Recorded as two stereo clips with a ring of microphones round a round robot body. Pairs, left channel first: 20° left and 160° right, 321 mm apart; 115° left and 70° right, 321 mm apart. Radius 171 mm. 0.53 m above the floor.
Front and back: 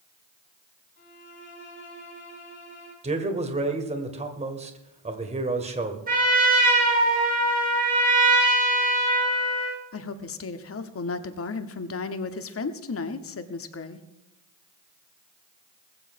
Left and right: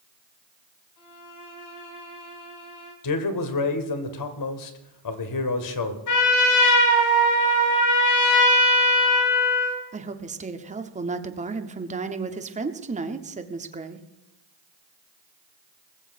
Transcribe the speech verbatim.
Deirdre was raised on the topmost of the hero's show. I hope his state of health will not debar him from dining with his friends tonight, said Miss Grey.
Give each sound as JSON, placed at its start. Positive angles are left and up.
{"t": 1.0, "sound": "a violin", "azimuth_deg": 80, "distance_m": 4.5}
{"t": 3.0, "sound": "a man speaking", "azimuth_deg": 135, "distance_m": 2.0}
{"t": 6.1, "sound": "a trumpet", "azimuth_deg": 140, "distance_m": 3.5}
{"t": 9.9, "sound": "a woman speaking", "azimuth_deg": -5, "distance_m": 1.3}